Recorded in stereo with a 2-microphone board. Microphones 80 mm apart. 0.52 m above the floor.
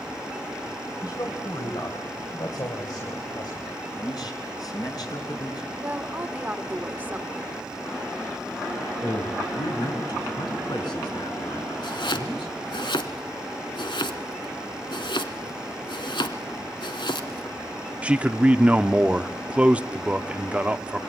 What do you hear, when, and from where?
1.0 s a man speaking: 55° left (ahead or behind), 3 m
4.0 s a man speaking: 55° left (ahead or behind), 5 m
5.8 s a woman speaking: 25° right (ahead or behind), 1.2 m
9.0 s a man speaking: 70° left (ahead or behind), 5 m
11.8 s chopping: 85° left, 1.5 m
18.0 s a man speaking: 15° right (ahead or behind), 0.6 m